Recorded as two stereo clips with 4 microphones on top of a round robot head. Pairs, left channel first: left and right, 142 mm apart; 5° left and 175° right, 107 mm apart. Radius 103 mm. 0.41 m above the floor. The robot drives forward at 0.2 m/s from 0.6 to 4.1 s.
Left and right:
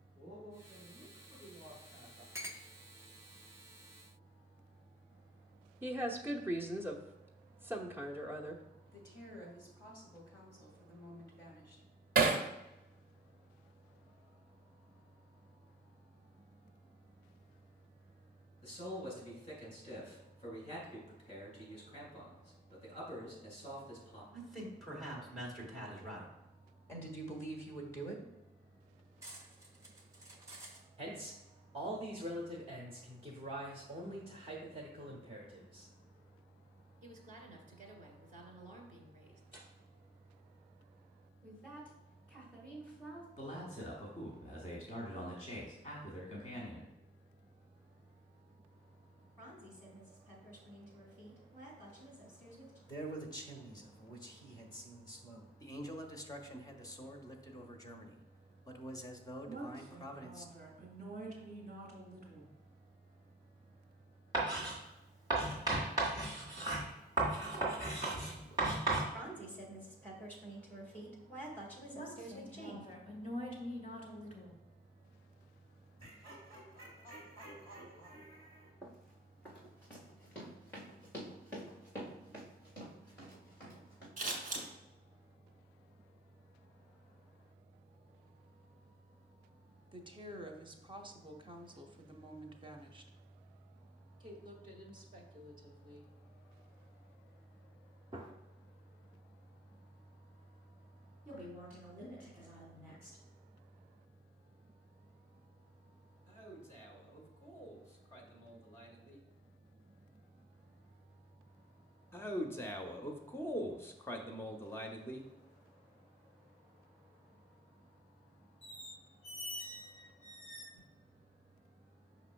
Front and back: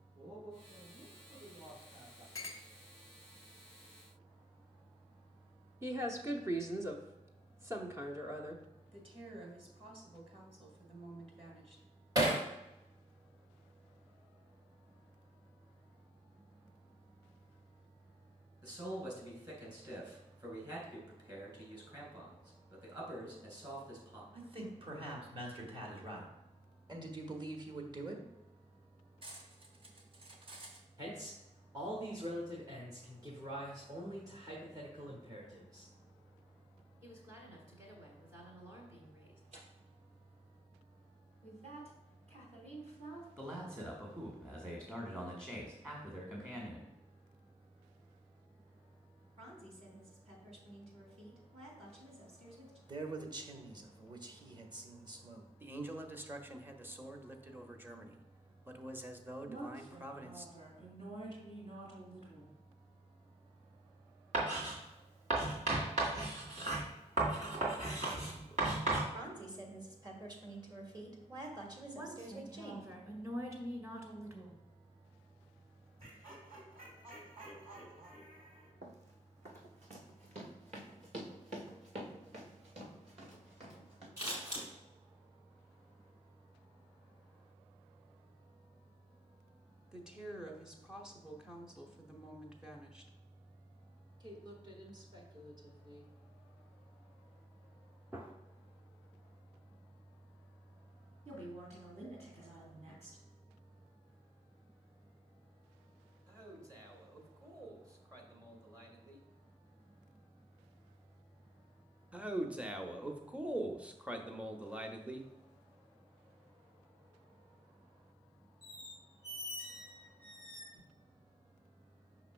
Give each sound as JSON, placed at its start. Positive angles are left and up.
{"t": 0.1, "sound": "a man speaking", "azimuth_deg": -170, "distance_m": 1.7}
{"t": 2.4, "sound": "a clink", "azimuth_deg": -30, "distance_m": 0.7}
{"t": 5.8, "sound": "a woman speaking", "azimuth_deg": -145, "distance_m": 0.9}
{"t": 8.9, "sound": "a woman speaking", "azimuth_deg": 155, "distance_m": 2.5}
{"t": 12.2, "sound": "hammering", "azimuth_deg": -110, "distance_m": 0.8}
{"t": 18.6, "sound": "a man speaking", "azimuth_deg": 140, "distance_m": 3.5}
{"t": 24.3, "sound": "a man speaking", "azimuth_deg": 180, "distance_m": 2.0}
{"t": 26.9, "sound": "a woman speaking", "azimuth_deg": 160, "distance_m": 1.4}
{"t": 29.2, "sound": "cutlery clinking", "azimuth_deg": -155, "distance_m": 1.1}
{"t": 31.0, "sound": "a man speaking", "azimuth_deg": -125, "distance_m": 1.1}
{"t": 37.0, "sound": "a woman speaking", "azimuth_deg": -110, "distance_m": 1.7}
{"t": 39.5, "sound": "tearing paper", "azimuth_deg": 175, "distance_m": 3.0}
{"t": 41.4, "sound": "a woman speaking", "azimuth_deg": 175, "distance_m": 3.0}
{"t": 43.4, "sound": "a man speaking", "azimuth_deg": 125, "distance_m": 1.4}
{"t": 49.4, "sound": "a woman speaking", "azimuth_deg": 165, "distance_m": 3.0}
{"t": 52.9, "sound": "a man speaking", "azimuth_deg": 150, "distance_m": 1.2}
{"t": 55.6, "sound": "a man speaking", "azimuth_deg": 130, "distance_m": 0.9}
{"t": 59.5, "sound": "a woman speaking", "azimuth_deg": -120, "distance_m": 1.9}
{"t": 64.3, "sound": "writing", "azimuth_deg": -160, "distance_m": 2.0}
{"t": 69.1, "sound": "a woman speaking", "azimuth_deg": 165, "distance_m": 1.7}
{"t": 71.9, "sound": "a woman speaking", "azimuth_deg": 130, "distance_m": 1.9}
{"t": 76.0, "sound": "laughter", "azimuth_deg": -145, "distance_m": 2.5}
{"t": 78.8, "sound": "running footsteps", "azimuth_deg": 180, "distance_m": 1.0}
{"t": 84.2, "sound": "scissors", "azimuth_deg": -110, "distance_m": 1.6}
{"t": 89.9, "sound": "a woman speaking", "azimuth_deg": -95, "distance_m": 0.9}
{"t": 94.2, "sound": "a woman speaking", "azimuth_deg": -135, "distance_m": 1.4}
{"t": 98.1, "sound": "a gunshot", "azimuth_deg": -110, "distance_m": 0.8}
{"t": 101.2, "sound": "a woman speaking", "azimuth_deg": -170, "distance_m": 3.0}
{"t": 106.3, "sound": "a man speaking", "azimuth_deg": 155, "distance_m": 1.6}
{"t": 112.1, "sound": "a man speaking", "azimuth_deg": 130, "distance_m": 0.7}
{"t": 118.6, "sound": "a squeak", "azimuth_deg": 135, "distance_m": 3.0}
{"t": 120.7, "sound": "a whoosh", "azimuth_deg": -145, "distance_m": 1.5}